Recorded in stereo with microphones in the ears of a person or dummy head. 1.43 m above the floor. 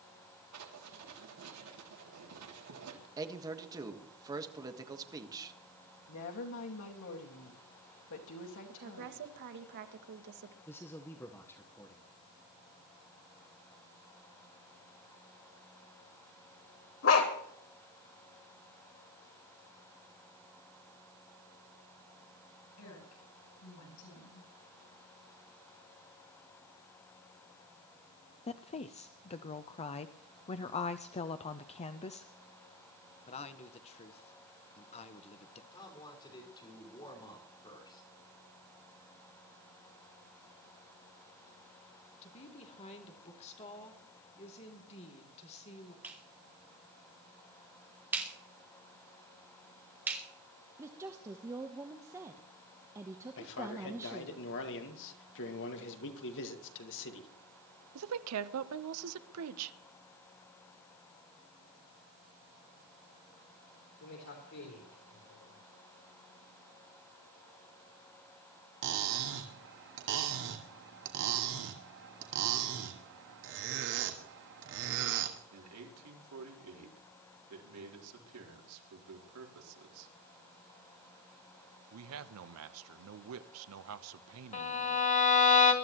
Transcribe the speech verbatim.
eighteen thirty-two, first political speech. Never mind my lording me, but do as I tell you. The Progressive Party practically disappeared. This is a LibriVox recording. Eric, you went alone. That face, the girl cried, when her eyes fell upon the canvas. But I knew the truth, and I would live it down. Tom wanted it to warm up first. To be behind a bookstall is indeed to see... It was just as the old woman said, and he took his gun and his shield. My father had died at New Orleans during one of his weekly visits to the city. As if I cared about my losses at bridge. You may talk freely. In eighteen forty-eight, it made its appearance for good purposes. We have no master, no whips, no house of pain anymore.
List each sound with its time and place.
0.5 s writing: 90° right, 3 m
3.2 s a man speaking: 20° right (ahead or behind), 1.5 m
6.1 s a woman speaking: 70° left (ahead or behind), 2 m
8.7 s a woman speaking: 55° right (ahead or behind), 1.6 m
10.7 s a man speaking: 10° left (ahead or behind), 1.2 m
17.0 s a dog barking: 65° left (ahead or behind), 2.5 m
22.8 s a woman speaking: 90° left, 9.5 m
28.5 s a woman speaking: 30° left (ahead or behind), 0.5 m
33.3 s a man speaking: 35° left (ahead or behind), 1.2 m
35.7 s a man speaking: 25° left (ahead or behind), 5 m
42.2 s a woman speaking: 35° left (ahead or behind), 2.5 m
46.0 s a clap: 10° right (ahead or behind), 3 m
50.8 s a woman speaking: 15° right (ahead or behind), 0.9 m
53.4 s a man speaking: 65° left (ahead or behind), 2.0 m
58.0 s a woman speaking: 80° right, 1.0 m
64.0 s a man speaking: 80° left, 4 m
68.8 s cutlery clinking: 55° right (ahead or behind), 1.3 m
75.5 s a man speaking: 90° right, 3.5 m
81.9 s a man speaking: 80° right, 1.0 m
84.5 s a violin: 35° left (ahead or behind), 1.1 m